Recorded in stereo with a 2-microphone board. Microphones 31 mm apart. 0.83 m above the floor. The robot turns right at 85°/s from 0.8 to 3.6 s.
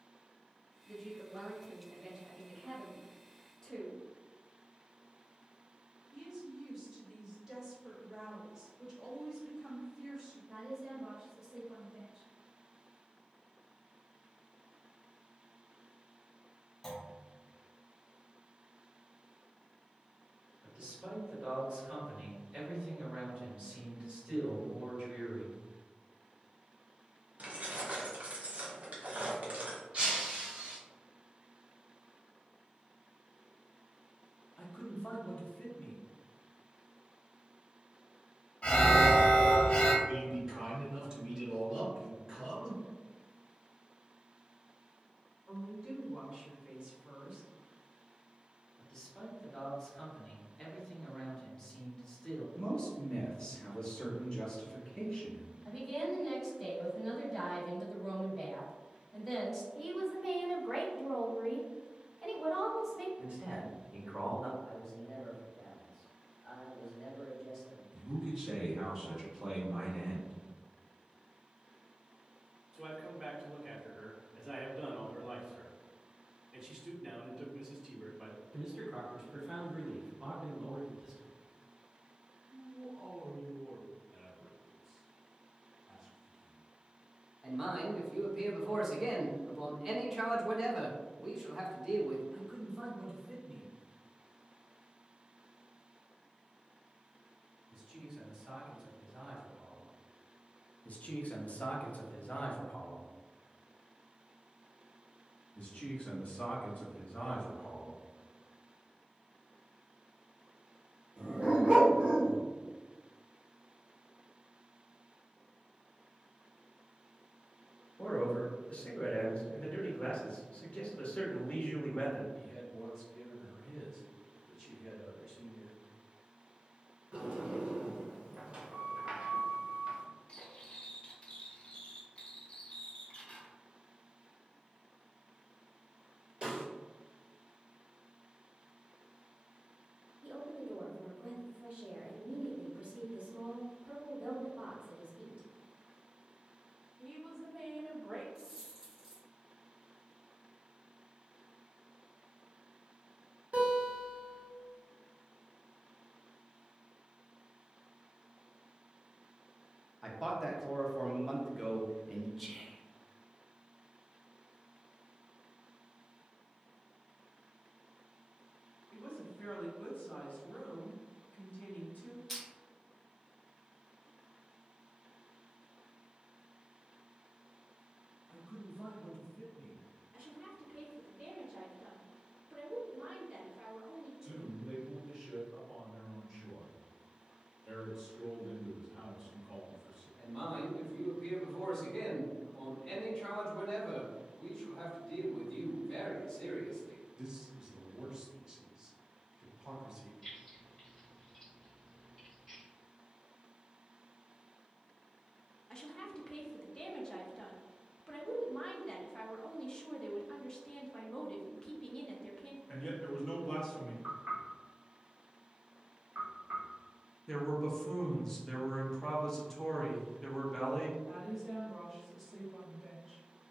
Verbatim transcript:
the Duke of Wellington's adventure in the cabin, two. He is used to these desperate rallies, which always become fiercer. That is ambushed to sleep on the bench. But despite the dog's company, everything around him seemed still more dreary. I couldn't find one to fit me. Will you be kind enough to eat it all up, you cub? Only do wash your face first. But despite the dog's company, everything around him seemed still. Most myths have a certain justification. I began the next day with another dive into the Roman bath, and then he was a man of great drollery, and it would almost make... Instead, he crawled up. I was never for balance. I was never a jester. Who could say how such a play might end? So I've come back to look after her, as I have done all her life, sir. And she stooped down and took Missus T-Bird by the... To Mister Crocker's profound relief, Ogden lowered the pistol. Who are your advocates? Asked. And mind, if you appear before us again, upon any charge whatever, we shall have to deal with... I couldn't find one to fit me. His cheeks and the sockets of his eyes were hollow. His cheeks and the sockets of his eyes were hollow. His cheeks and the sockets of his eyes were hollow. Moreover, the cigarette ends and the dirty glasses suggested a certain leisurely method. He had once given her his, but she had others who did. He opened the door for a breath of fresh air and immediately perceived the small, purple velvet box at his feet. He was a man of great... I bought that chloroform a month ago in jail. It was a fairly good-sized room, containing two... I couldn't find one to fit me. I should have to pay for the damage I've done, but I wouldn't mind that if I were only two. Soon they pulled the ship up on their own shore. Eric strolled into his house and called for support. And mind, if you appear before us again, on any charge whatever, we shall have to deal with you very seriously. This is the worst species. Hypocrisy. I shall have to pay for the damage I've done, but I wouldn't mind that if I were only sure they would understand my motive in peeping in at their kin. And yet there was no blasphemy. There were buffoons, there were improvisatori, there were ballet. That is Ambrose asleep on the bench.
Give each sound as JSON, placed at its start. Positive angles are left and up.
{"t": 0.9, "sound": "a woman speaking", "side_deg": 5, "distance_m": 0.6}
{"t": 6.1, "sound": "a woman speaking", "side_deg": -20, "distance_m": 1.6}
{"t": 10.5, "sound": "a woman speaking", "side_deg": -20, "distance_m": 0.7}
{"t": 16.8, "sound": "a clunk", "side_deg": 15, "distance_m": 0.6}
{"t": 20.6, "sound": "a man speaking", "side_deg": -35, "distance_m": 1.7}
{"t": 27.4, "sound": "keys jangling", "side_deg": -55, "distance_m": 0.7}
{"t": 29.9, "sound": "breaking glass", "side_deg": -40, "distance_m": 1.6}
{"t": 34.6, "sound": "a man speaking", "side_deg": 40, "distance_m": 0.6}
{"t": 38.6, "sound": "an alarm", "side_deg": 45, "distance_m": 0.7}
{"t": 40.0, "sound": "a man speaking", "side_deg": -25, "distance_m": 1.6}
{"t": 45.5, "sound": "a woman speaking", "side_deg": -35, "distance_m": 1.9}
{"t": 48.8, "sound": "a man speaking", "side_deg": 15, "distance_m": 0.8}
{"t": 52.5, "sound": "a man speaking", "side_deg": 30, "distance_m": 1.4}
{"t": 55.6, "sound": "a woman speaking", "side_deg": -10, "distance_m": 0.7}
{"t": 59.8, "sound": "a woman speaking", "side_deg": -10, "distance_m": 0.8}
{"t": 63.2, "sound": "a man speaking", "side_deg": -55, "distance_m": 1.3}
{"t": 64.6, "sound": "a man speaking", "side_deg": 5, "distance_m": 1.5}
{"t": 67.9, "sound": "a man speaking", "side_deg": -15, "distance_m": 1.3}
{"t": 72.7, "sound": "a man speaking", "side_deg": -20, "distance_m": 1.3}
{"t": 78.5, "sound": "a man speaking", "side_deg": -20, "distance_m": 0.6}
{"t": 82.5, "sound": "a man speaking", "side_deg": -15, "distance_m": 1.1}
{"t": 87.4, "sound": "a man speaking", "side_deg": -15, "distance_m": 0.7}
{"t": 92.3, "sound": "a man speaking", "side_deg": -20, "distance_m": 0.7}
{"t": 97.7, "sound": "a man speaking", "side_deg": -25, "distance_m": 1.8}
{"t": 100.8, "sound": "a man speaking", "side_deg": 50, "distance_m": 0.5}
{"t": 105.5, "sound": "a man speaking", "side_deg": 45, "distance_m": 0.9}
{"t": 111.2, "sound": "a dog barking", "side_deg": -50, "distance_m": 1.2}
{"t": 118.0, "sound": "a man speaking", "side_deg": 45, "distance_m": 0.8}
{"t": 122.3, "sound": "a man speaking", "side_deg": 0, "distance_m": 1.3}
{"t": 127.1, "sound": "a sliding door", "side_deg": -40, "distance_m": 0.6}
{"t": 130.3, "sound": "cutlery clinking", "side_deg": 35, "distance_m": 0.5}
{"t": 136.4, "sound": "a snare drum", "side_deg": -35, "distance_m": 1.5}
{"t": 140.2, "sound": "a woman speaking", "side_deg": -45, "distance_m": 1.2}
{"t": 147.0, "sound": "a woman speaking", "side_deg": -5, "distance_m": 0.8}
{"t": 148.3, "sound": "a dropped coin", "side_deg": -15, "distance_m": 1.3}
{"t": 153.5, "sound": "a guitar", "side_deg": -60, "distance_m": 1.0}
{"t": 160.0, "sound": "a man speaking", "side_deg": -15, "distance_m": 0.5}
{"t": 162.4, "sound": "whispering", "side_deg": -5, "distance_m": 0.7}
{"t": 168.9, "sound": "a woman speaking", "side_deg": 60, "distance_m": 0.9}
{"t": 172.3, "sound": "crushing", "side_deg": 5, "distance_m": 1.0}
{"t": 178.3, "sound": "a man speaking", "side_deg": 55, "distance_m": 0.9}
{"t": 180.1, "sound": "a woman speaking", "side_deg": -50, "distance_m": 1.5}
{"t": 184.2, "sound": "a man speaking", "side_deg": -15, "distance_m": 1.4}
{"t": 190.2, "sound": "a man speaking", "side_deg": 10, "distance_m": 1.6}
{"t": 197.2, "sound": "a man speaking", "side_deg": -30, "distance_m": 0.6}
{"t": 200.2, "sound": "keys jangling", "side_deg": 10, "distance_m": 1.5}
{"t": 205.7, "sound": "a woman speaking", "side_deg": 25, "distance_m": 0.5}
{"t": 212.7, "sound": "a man speaking", "side_deg": 15, "distance_m": 0.8}
{"t": 214.0, "sound": "knocking", "side_deg": -45, "distance_m": 1.3}
{"t": 217.3, "sound": "a man speaking", "side_deg": 15, "distance_m": 0.6}
{"t": 221.1, "sound": "a woman speaking", "side_deg": 0, "distance_m": 1.0}